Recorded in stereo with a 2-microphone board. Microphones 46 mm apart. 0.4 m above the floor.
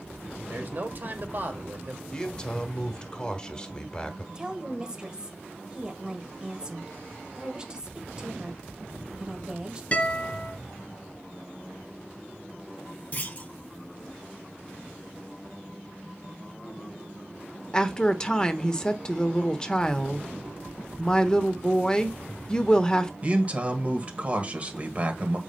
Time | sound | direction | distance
0.5 | a man speaking | 45° right (ahead or behind) | 1.6 m
2.1 | a man speaking | 20° left (ahead or behind) | 1.3 m
4.3 | a woman speaking | 20° right (ahead or behind) | 1.7 m
9.9 | a guitar | 25° left (ahead or behind) | 2.5 m
13.1 | a clunk | 35° left (ahead or behind) | 1.2 m
17.7 | a woman speaking | 20° left (ahead or behind) | 0.8 m
23.2 | a man speaking | 30° right (ahead or behind) | 1.9 m